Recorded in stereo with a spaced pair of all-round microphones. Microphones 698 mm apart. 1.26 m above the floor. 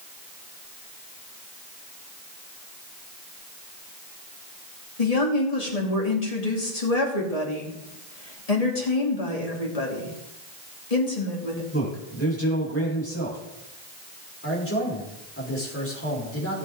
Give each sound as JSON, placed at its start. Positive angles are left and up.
{"t": 5.0, "sound": "a woman speaking", "side_deg": 60, "distance_m": 3.0}
{"t": 11.7, "sound": "a man speaking", "side_deg": 20, "distance_m": 4.5}
{"t": 14.4, "sound": "a man speaking", "side_deg": 20, "distance_m": 4.5}